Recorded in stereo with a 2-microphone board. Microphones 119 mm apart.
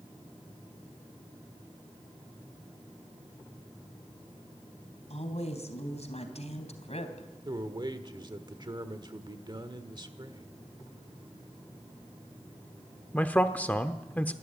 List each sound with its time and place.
5.1 s a woman speaking: 65° left (ahead or behind), 3.5 m
7.5 s a man speaking: 40° right (ahead or behind), 1.4 m
13.1 s a man speaking: 15° left (ahead or behind), 0.8 m